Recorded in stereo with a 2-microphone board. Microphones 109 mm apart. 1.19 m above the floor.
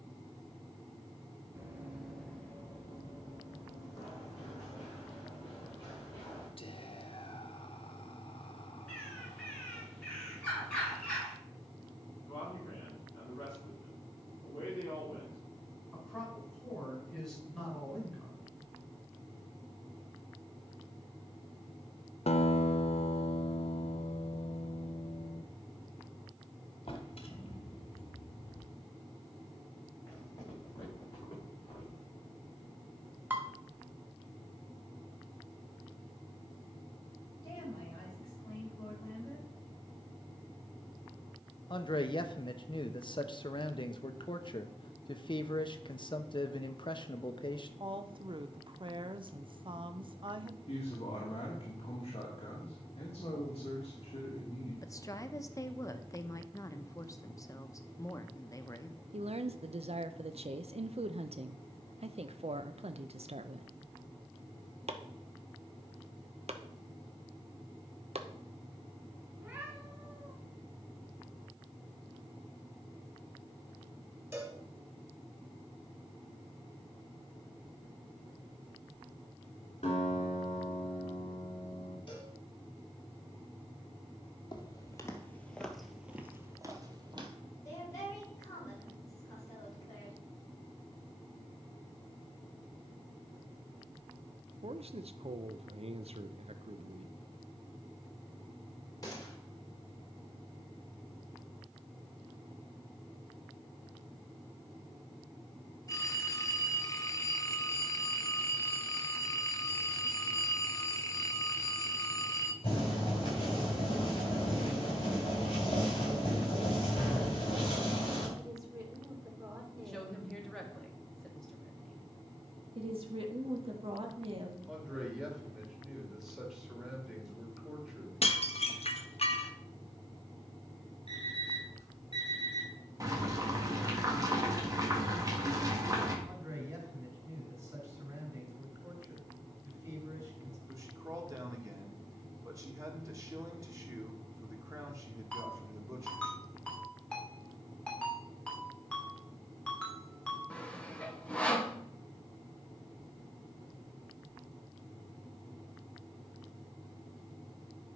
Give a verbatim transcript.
Andrei Yefimych knew that such surroundings were torture to feverish, consumptive, and impressionable patients. All through the prayers and psalms I have... Use of automatic and pump shotguns and silencers should have been needed. But strive as they would, they might not enforce themselves more than they were able. He learns the desire for the chase in food hunting. I think four are plenty to start with. Of course it's cold, I answered acridly. Written with a broad nib. Andrei Yefimych knew that such surroundings were torture. Andrei Yefimych knew that such surroundings were torture to feverish. So she crawled down again, but she hadn't a shilling to shew for the crown she had got from the butcher.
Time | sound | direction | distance
1.6 | running footsteps | 25° right (ahead or behind) | 1.3 m
6.6 | whispering | 55° left (ahead or behind) | 1.0 m
8.9 | a bird | 15° left (ahead or behind) | 4.5 m
12.3 | a man speaking | 35° left (ahead or behind) | 4 m
15.9 | a man speaking | 5° left (ahead or behind) | 4.5 m
22.3 | a guitar | 70° left (ahead or behind) | 0.6 m
26.9 | a drawer | 60° left (ahead or behind) | 1.5 m
30.1 | footsteps | 35° left (ahead or behind) | 5.5 m
33.3 | dishes clattering | 15° right (ahead or behind) | 1.5 m
37.4 | a woman speaking | 40° left (ahead or behind) | 5.5 m
41.7 | a man speaking | 45° left (ahead or behind) | 0.7 m
47.8 | a woman speaking | 50° right (ahead or behind) | 0.7 m
50.7 | a man speaking | 55° left (ahead or behind) | 2 m
54.8 | a woman speaking | 30° left (ahead or behind) | 0.8 m
59.1 | a woman speaking | 70° right (ahead or behind) | 0.5 m
64.9 | chopping | 75° right (ahead or behind) | 0.8 m
69.4 | a cat meowing | 20° right (ahead or behind) | 2 m
74.3 | a cowbell | 25° right (ahead or behind) | 2 m
79.8 | a guitar | 75° left (ahead or behind) | 2.5 m
82.1 | a cowbell | 50° left (ahead or behind) | 3.5 m
84.5 | footsteps | 40° left (ahead or behind) | 1.5 m
87.7 | a woman speaking | 30° left (ahead or behind) | 5 m
94.6 | a man speaking | 70° right (ahead or behind) | 0.6 m
99.0 | a gunshot | 35° left (ahead or behind) | 3 m
105.9 | a phone ringing | 30° left (ahead or behind) | 0.7 m
112.6 | boiling | 55° left (ahead or behind) | 5.5 m
118.4 | a woman speaking | 35° right (ahead or behind) | 2.5 m
119.8 | a woman speaking | 5° left (ahead or behind) | 1.7 m
122.8 | a woman speaking | 55° right (ahead or behind) | 1.5 m
124.7 | a man speaking | 5° right (ahead or behind) | 3.5 m
128.2 | dishes clattering | 70° left (ahead or behind) | 0.9 m
131.1 | an alarm clock | 65° left (ahead or behind) | 4.5 m
133.0 | boiling | 30° right (ahead or behind) | 1.8 m
136.2 | a man speaking | 30° right (ahead or behind) | 3 m
140.7 | a man speaking | 30° right (ahead or behind) | 1.8 m
145.3 | a ringtone | 10° left (ahead or behind) | 2.5 m
150.5 | sawing | 10° left (ahead or behind) | 1.0 m